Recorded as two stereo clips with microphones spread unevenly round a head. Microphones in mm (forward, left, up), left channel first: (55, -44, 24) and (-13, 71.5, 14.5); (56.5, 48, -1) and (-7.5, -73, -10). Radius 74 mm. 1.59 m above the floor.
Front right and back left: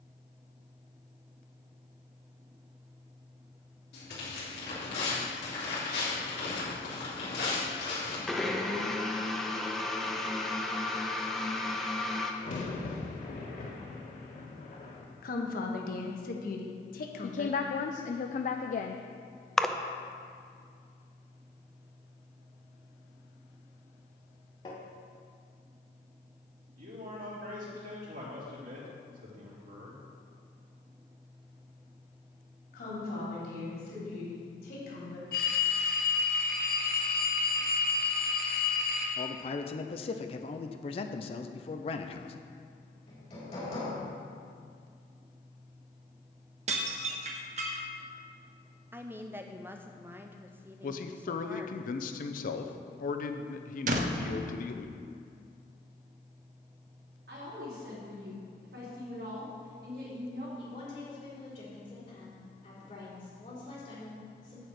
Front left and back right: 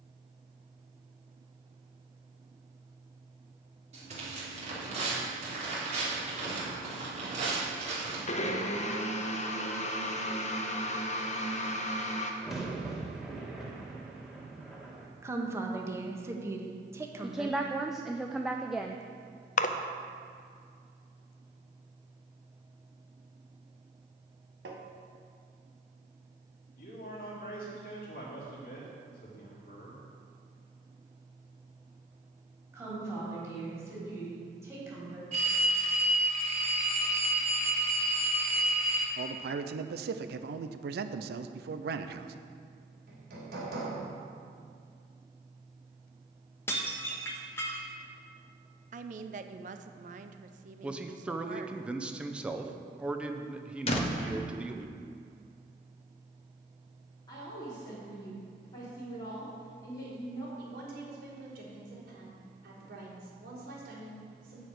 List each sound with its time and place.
3.9 s tearing paper: 80° right, 3.5 m
8.3 s a blender: 30° left, 1.1 m
12.4 s a crack: 30° right, 2.0 m
15.2 s a woman speaking: 45° right, 1.3 m
17.2 s a woman speaking: 30° right, 0.6 m
19.6 s a splash: 30° left, 0.5 m
24.6 s tapping: 125° right, 1.3 m
26.8 s a man speaking: 95° left, 3.5 m
32.7 s a woman speaking: 45° right, 4 m
35.3 s a phone ringing: 80° right, 1.4 m
39.2 s a man speaking: 115° right, 0.6 m
43.1 s hammering: 110° right, 3.5 m
46.7 s dishes clattering: 125° left, 0.9 m
48.9 s a woman speaking: 160° right, 0.6 m
50.8 s a man speaking: 35° right, 0.9 m
53.9 s a door slam: 100° left, 1.1 m
57.3 s a woman speaking: 130° left, 4 m
60.6 s a woman speaking: 105° right, 4 m